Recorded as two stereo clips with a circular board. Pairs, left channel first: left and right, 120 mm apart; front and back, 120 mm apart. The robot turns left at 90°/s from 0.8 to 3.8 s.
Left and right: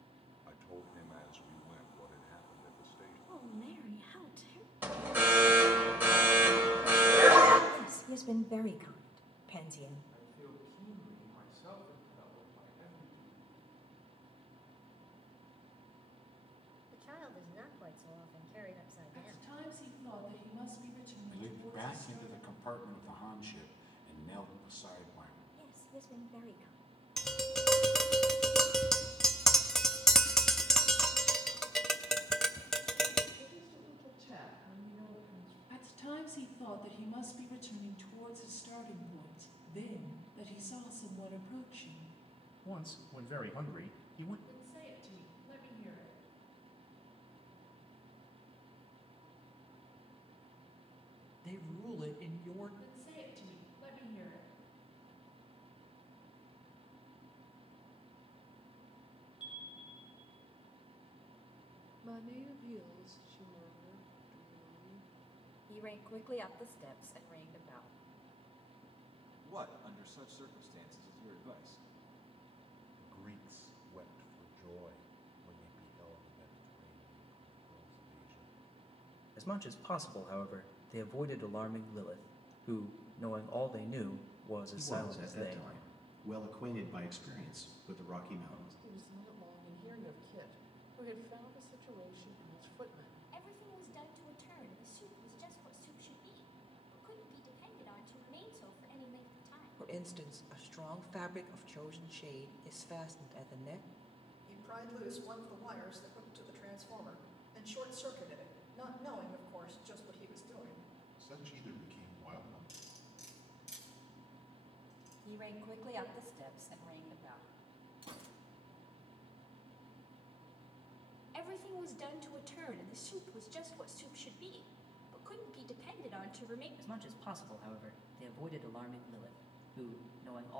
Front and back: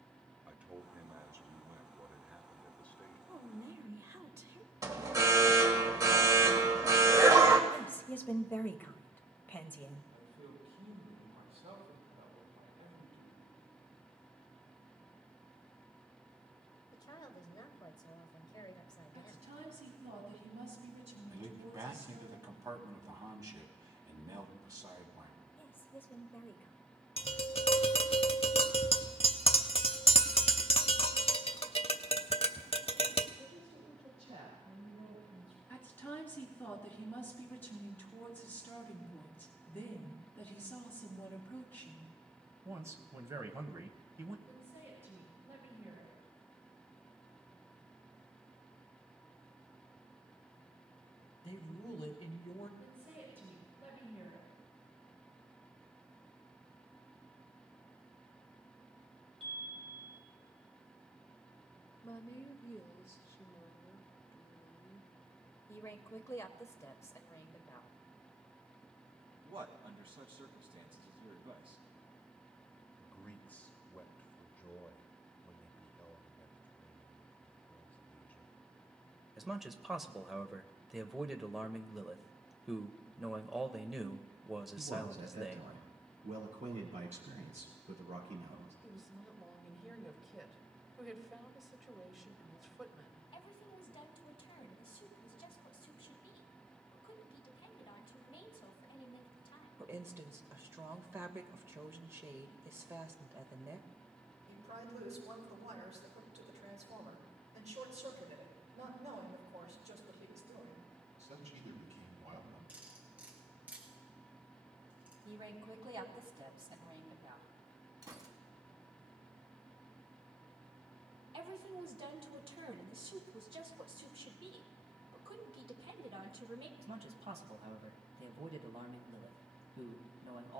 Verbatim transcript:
I told him as we went what had happened at the station. Oh, Mary, how terrible. Yes, he has been very kind, Pansien. I feel keenly myself in trouble by having to. The child is not quite so often carried upside down. At times he thought that he must be returning. I leaped back into the compartment of the Han ship and knelt beside my. Yes, he has been very kind. At times he thought that he must be returning towards his starting point, then that he saw someone approaching. Once, when very hungry, he went... Say it to me. Let me hear it. They rule it in your... Say it to me. Let me hear it. Money of heels, she murmured dreamily. He ran quickly up the steps and rang the bell. What, under such circumstances, is your advice? The Greeks wept for joy when they beheld the Mediterranean from the coasts of Asia. As much as possible, however, they avoided alarming Lilith, who, knowing all they knew, was as silent as they. Well acquainted by experience with the Rocky Mountains. He was not long in hearing of Kit, who had found a situation in his footman. Everything was done to a turn, and the soup was just what soup should be, but couldn't be depended on to remain so for any length of time. For instance, a strong fabric of chosen shade is fastened at the neck. He pried loose one of the wires that hooked to the transformer, and short-circuited it, not knowing, of course, just what he was doing. Suddenly became wild. He ran quickly up the steps and rang the bell. Everything was done to a turn, and the soup was just what soup should be, but couldn't be depended on to remain. As much as possible, however, they avoided alarming Lilith, who, knowing all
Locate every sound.
0.5 s a man speaking: 115° right, 1.1 m; by 3.2 s 30° left, 1.1 m
3.3 s a woman speaking: 160° right, 1.0 m; by 4.7 s 150° left, 1.0 m
4.8 s an alarm: 150° right, 1.6 m
7.7 s a woman speaking: 65° left, 1.1 m
10.1 s a man speaking: 150° left, 8.5 m
16.9 s a woman speaking: 15° right, 1.1 m
19.1 s a woman speaking: 165° left, 8 m
21.3 s a man speaking: 130° left, 2.5 m
25.6 s a woman speaking: 30° left, 1.2 m
27.2 s tapping: 5° left, 0.7 m
33.4 s a woman speaking: 170° left, 5 m
35.7 s a woman speaking: 75° left, 4 m
42.6 s a man speaking: 120° left, 1.7 m
44.5 s a woman speaking: 110° left, 7 m
51.4 s a man speaking: 30° left, 1.5 m
52.8 s a woman speaking: 105° left, 8 m
59.4 s a chime: 140° left, 5.5 m
62.0 s a woman speaking: 20° right, 0.9 m
65.7 s a woman speaking: 35° left, 1.0 m
69.5 s a man speaking: 145° right, 2 m
73.0 s a man speaking: 50° right, 1.5 m
79.4 s a man speaking: 95° left, 0.9 m
84.8 s a man speaking: straight behind, 5.5 m
88.8 s a woman speaking: 90° right, 1.6 m
93.3 s a woman speaking: 40° left, 2 m
99.8 s a woman speaking: straight behind, 1.3 m
104.5 s a woman speaking: straight behind, 7.5 m
111.2 s a man speaking: 170° right, 6 m
112.7 s cutlery clinking: 105° left, 3 m
115.2 s a woman speaking: 150° right, 2.5 m
118.0 s a gunshot: 125° right, 1.8 m
121.3 s a woman speaking: straight behind, 1.9 m
126.8 s a man speaking: 175° right, 2 m